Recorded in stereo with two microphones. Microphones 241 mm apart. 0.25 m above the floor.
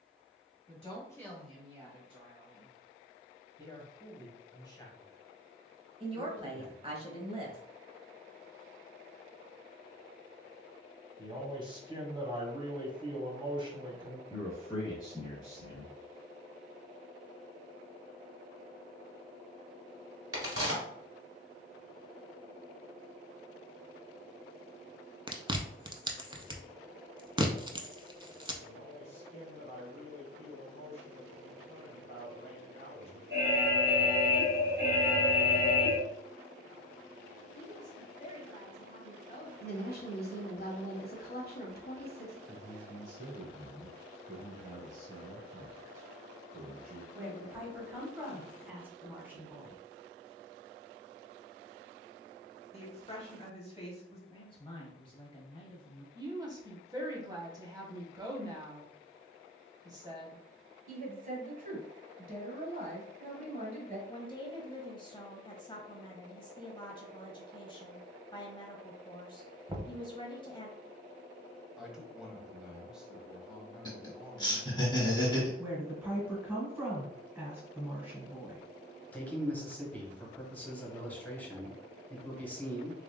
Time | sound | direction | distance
0.7 | a woman speaking | 25° left (ahead or behind) | 1.7 m
3.6 | a man speaking | 15° left (ahead or behind) | 1.1 m
6.0 | a woman speaking | 25° right (ahead or behind) | 1.0 m
11.2 | a man speaking | 20° right (ahead or behind) | 1.1 m
14.3 | a man speaking | 15° left (ahead or behind) | 1.3 m
20.3 | a crack | 75° right (ahead or behind) | 2.0 m
25.3 | chewing | 20° right (ahead or behind) | 0.5 m
28.6 | a man speaking | 30° left (ahead or behind) | 1.8 m
33.3 | an alarm | 45° right (ahead or behind) | 2 m
37.5 | a woman speaking | 30° left (ahead or behind) | 1.2 m
39.6 | a woman speaking | 40° left (ahead or behind) | 1.2 m
42.5 | a man speaking | 35° right (ahead or behind) | 1.3 m
47.1 | a woman speaking | 10° right (ahead or behind) | 1.7 m
52.7 | a woman speaking | 25° left (ahead or behind) | 1.1 m
54.3 | a man speaking | 20° left (ahead or behind) | 1.2 m
56.1 | a woman speaking | 15° right (ahead or behind) | 1.1 m
60.9 | a woman speaking | 35° right (ahead or behind) | 1.5 m
64.1 | a woman speaking | 20° left (ahead or behind) | 0.9 m
69.7 | knocking | 20° right (ahead or behind) | 0.6 m
71.8 | a man speaking | 5° right (ahead or behind) | 1.0 m
73.8 | laughter | 15° left (ahead or behind) | 1.7 m
75.6 | a woman speaking | 10° right (ahead or behind) | 1.8 m
79.1 | a man speaking | 5° left (ahead or behind) | 1.0 m